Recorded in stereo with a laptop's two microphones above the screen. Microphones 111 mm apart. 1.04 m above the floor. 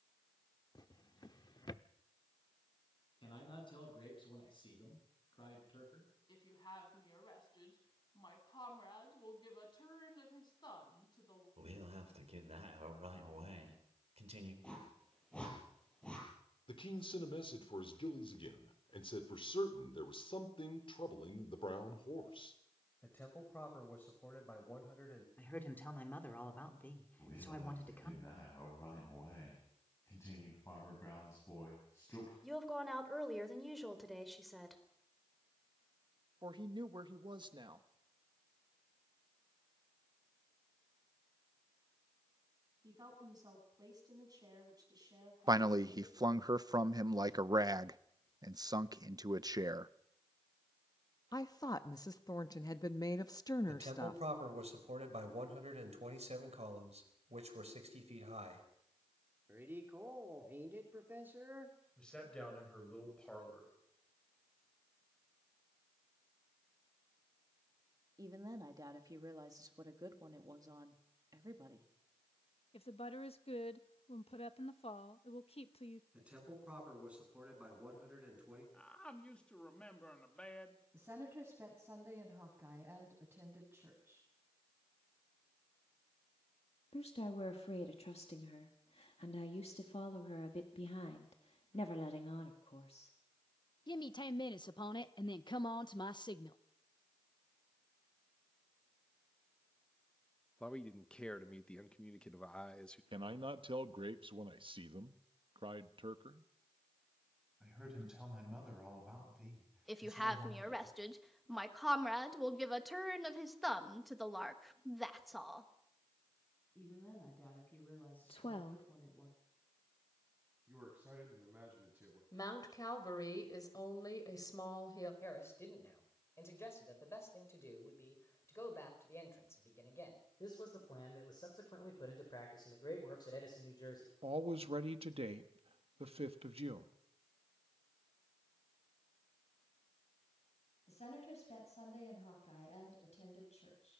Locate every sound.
0.8 s a drawer: 40° left (ahead or behind), 0.7 m
3.2 s a man speaking: 50° left (ahead or behind), 9 m
6.3 s a woman speaking: 45° left (ahead or behind), 9.5 m
11.6 s a man speaking: 75° right (ahead or behind), 4.5 m
14.6 s a whoosh: 10° left (ahead or behind), 6 m
16.7 s a man speaking: 55° left (ahead or behind), 4 m
23.0 s a man speaking: 15° left (ahead or behind), 5 m
25.4 s a man speaking: 15° left (ahead or behind), 2.5 m
27.2 s a man speaking: 25° left (ahead or behind), 7.5 m
32.4 s a woman speaking: centre (ahead or behind), 4.5 m
36.4 s a woman speaking: 45° right (ahead or behind), 1.3 m
42.8 s a woman speaking: 35° right (ahead or behind), 8.5 m
45.5 s a man speaking: 35° right (ahead or behind), 0.7 m
51.3 s a woman speaking: 35° left (ahead or behind), 1.1 m
53.7 s a man speaking: 85° right, 4.5 m
59.5 s a man speaking: 20° right (ahead or behind), 3.5 m
62.0 s a man speaking: 10° left (ahead or behind), 6 m
68.2 s a woman speaking: 35° right (ahead or behind), 1.9 m
72.7 s a woman speaking: 65° left (ahead or behind), 1.2 m
76.1 s a man speaking: 10° right (ahead or behind), 9 m
78.7 s a woman speaking: 10° left (ahead or behind), 2.5 m
80.9 s a woman speaking: 20° right (ahead or behind), 7 m
86.9 s a woman speaking: 70° left (ahead or behind), 1.9 m
93.9 s a woman speaking: 45° left (ahead or behind), 0.9 m
100.6 s a man speaking: 10° left (ahead or behind), 0.7 m
103.1 s a man speaking: 50° right (ahead or behind), 1.3 m
107.6 s a man speaking: 5° right (ahead or behind), 8 m
109.9 s a woman speaking: centre (ahead or behind), 1.5 m
116.8 s a woman speaking: 15° left (ahead or behind), 9 m
118.3 s a woman speaking: 60° left (ahead or behind), 1.1 m
120.7 s a man speaking: 15° right (ahead or behind), 8 m
122.3 s a woman speaking: 35° left (ahead or behind), 5 m
125.2 s a man speaking: 25° left (ahead or behind), 5 m
130.4 s a man speaking: 40° left (ahead or behind), 5 m
134.2 s a man speaking: 60° right (ahead or behind), 1.2 m
140.9 s a woman speaking: 85° left, 8 m